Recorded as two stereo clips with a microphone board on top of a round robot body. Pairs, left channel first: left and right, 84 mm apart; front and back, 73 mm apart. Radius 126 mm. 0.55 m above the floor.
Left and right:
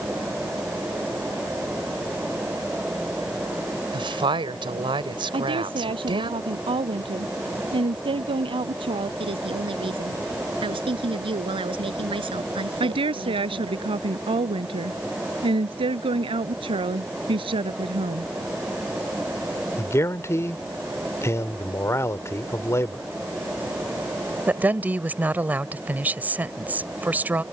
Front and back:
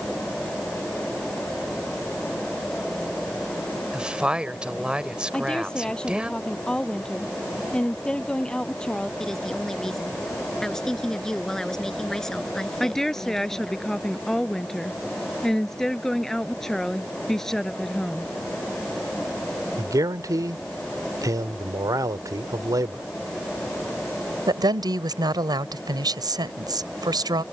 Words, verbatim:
Fire to light its scraps. I dare say I shall be coughing all winter, and instead of going out with Charles... It is the only reason. I was thinking of you while I was making myself unfit. I dare say I shall be coughing all winter, and instead of going out with Charlie, be shut up at home. The guarantee and the morality of labor. But Dundee was not allowed to finish his sentence, for strong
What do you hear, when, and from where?
3.9 s a woman speaking: 105° right
5.3 s a woman speaking: 80° right
9.2 s a woman speaking: 85° right
12.8 s a woman speaking: 85° right
19.8 s a man speaking: 145° left
24.5 s a woman speaking: 160° right